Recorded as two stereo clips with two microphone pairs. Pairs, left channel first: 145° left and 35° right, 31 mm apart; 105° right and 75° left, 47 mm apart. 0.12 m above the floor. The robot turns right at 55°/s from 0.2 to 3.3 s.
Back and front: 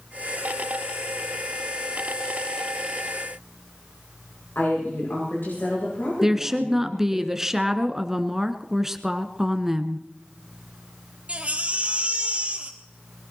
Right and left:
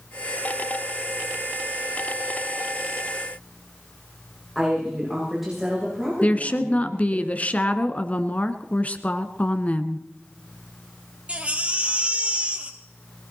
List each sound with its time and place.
4.5 s a woman speaking: 160° left, 8.5 m
6.2 s a woman speaking: 95° right, 1.2 m
11.3 s a baby crying: 10° left, 2 m